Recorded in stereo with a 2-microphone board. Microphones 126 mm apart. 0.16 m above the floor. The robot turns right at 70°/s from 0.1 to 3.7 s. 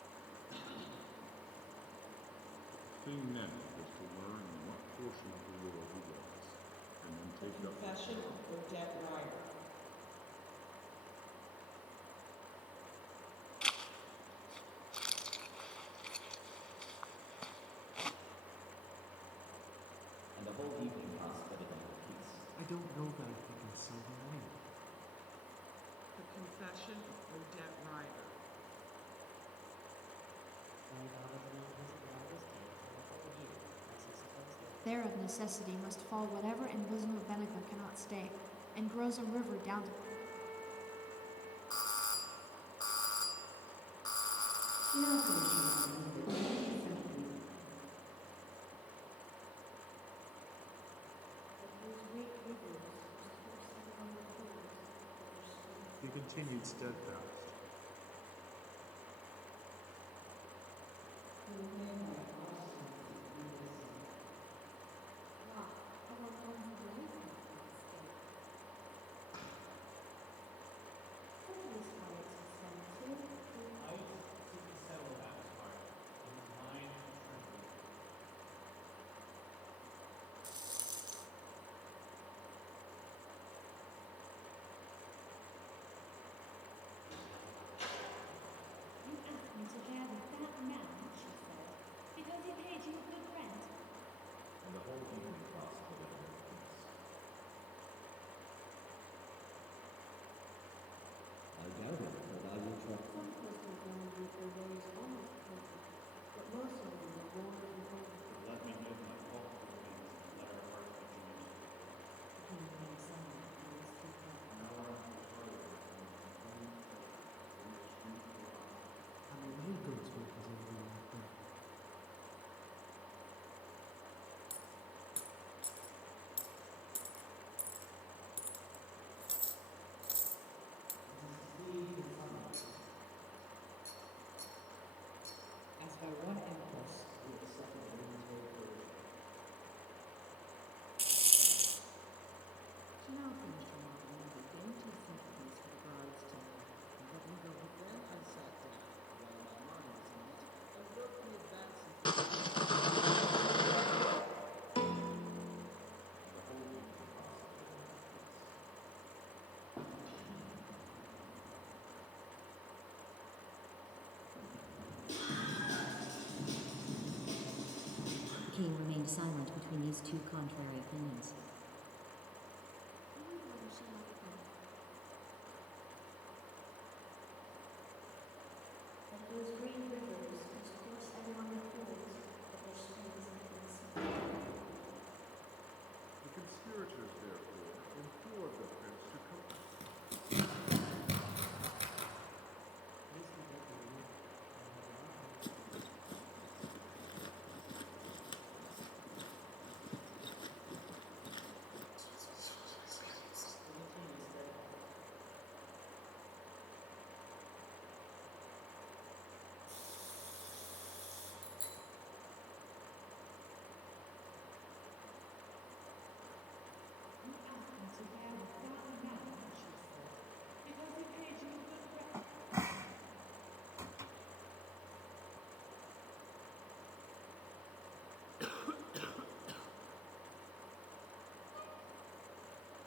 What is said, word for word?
The thing then was to learn in what portion of the world he was, and then take it up. Confession or dead rider. And the whole evening passed better than the peace. I don't know that I think in silver lane. The confession of Odette Rider. There of necessity must fall whatever in bosom of Benica cannot stay, and grows a river down to... He continued steadfast. And the whole evening passed for the peace. I doubt it, but I will try. Some persons born with their ways almost perfect, but most of them are born in hope. Let me know my fault for things and let our heart be changed. Can you make someone who is too far? No one will hurt us from the street for us. I mean, he goes with his own like that. As by one impulse, we accepted the woman's way forward. She now finished her novel and began to sympathize for the bride's temple, and let me go with them. I sat down, while my mind was in it, and wrote the advance of the whole week of The king remained silent between these two contrary opinions. Like those green rivers which course everyone with pools, but their springs and things. The conspirators, therefore, implored the prince to come back.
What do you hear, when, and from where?
0.5 s a cough: 20° right (ahead or behind), 9 m; by 0.9 s 45° right (ahead or behind), 9 m
2.7 s a man speaking: 55° left, 1.7 m; by 8.4 s 125° left, 1.7 m
7.4 s a woman speaking: 65° left (ahead or behind), 4 m
13.6 s a zipper: 5° left (ahead or behind), 0.5 m
20.4 s a man speaking: 70° right (ahead or behind), 6 m
22.6 s a man speaking: 15° left (ahead or behind), 1.4 m
26.2 s a woman speaking: 10° right (ahead or behind), 1.7 m
30.9 s a man speaking: 65° right (ahead or behind), 4 m
34.9 s a woman speaking: centre (ahead or behind), 1.2 m
40.0 s a flute: 20° right (ahead or behind), 1.4 m
41.7 s a doorbell: 35° left (ahead or behind), 1.8 m
44.9 s a woman speaking: 55° left (ahead or behind), 9 m
46.3 s a snare drum: 45° left (ahead or behind), 7.5 m
51.6 s a woman speaking: 15° left (ahead or behind), 5.5 m
56.0 s a man speaking: 25° right (ahead or behind), 1.1 m
61.5 s a woman speaking: 75° left (ahead or behind), 8 m
65.4 s a woman speaking: 45° right (ahead or behind), 3 m
69.3 s snoring: 40° left (ahead or behind), 6 m
71.4 s a woman speaking: 25° right (ahead or behind), 6 m
73.8 s a man speaking: 15° left (ahead or behind), 7 m
80.4 s a rattle: 35° right (ahead or behind), 0.5 m
87.1 s a sliding door: 60° left (ahead or behind), 8 m
89.0 s a woman speaking: 70° right (ahead or behind), 3.5 m
94.6 s a man speaking: 45° right (ahead or behind), 4 m
101.5 s a man speaking: 60° left (ahead or behind), 2.5 m
103.1 s a woman speaking: 30° left (ahead or behind), 4 m
108.3 s a man speaking: 70° left (ahead or behind), 4.5 m
112.4 s a woman speaking: 55° right (ahead or behind), 3.5 m
114.5 s a man speaking: 15° left (ahead or behind), 8.5 m
119.3 s a man speaking: 35° left (ahead or behind), 1.7 m
124.5 s a dropped coin: 45° left (ahead or behind), 1.1 m
131.1 s a man speaking: 75° left (ahead or behind), 5 m
132.5 s a clink: 20° left (ahead or behind), 2.5 m
135.8 s a man speaking: 65° right (ahead or behind), 3 m
137.2 s a man speaking: 80° right, 6.5 m
141.0 s a rattle: 50° right (ahead or behind), 0.6 m
143.0 s a woman speaking: 35° right (ahead or behind), 2 m
147.8 s a man speaking: 35° right (ahead or behind), 2.5 m
152.1 s sawing: 45° left (ahead or behind), 0.9 m
154.8 s a piano: 45° left (ahead or behind), 1.7 m
156.2 s a man speaking: 65° left (ahead or behind), 4.5 m
159.8 s a drawer: 10° right (ahead or behind), 5 m
165.1 s a scream: 70° left (ahead or behind), 6 m
168.5 s a woman speaking: 45° right (ahead or behind), 1.6 m
173.2 s a woman speaking: 30° right (ahead or behind), 1.8 m
179.1 s a woman speaking: 20° left (ahead or behind), 7.5 m
184.0 s dishes clattering: 35° left (ahead or behind), 7 m
186.2 s a man speaking: 15° right (ahead or behind), 1.5 m
189.5 s tearing paper: 60° right (ahead or behind), 2 m
193.1 s a man speaking: 65° left (ahead or behind), 4 m
195.4 s a rattle: 40° left (ahead or behind), 0.8 m
202.0 s whispering: 25° left (ahead or behind), 2 m
203.7 s a man speaking: 80° left, 7 m
209.7 s a running tap: 65° right (ahead or behind), 5 m
211.4 s a bicycle bell: 35° left (ahead or behind), 3 m
217.2 s a woman speaking: 70° right (ahead or behind), 4 m
222.1 s a cupboard door: 25° right (ahead or behind), 0.6 m
228.4 s a cough: 10° right (ahead or behind), 1.5 m
231.5 s a violin: 45° left (ahead or behind), 1.4 m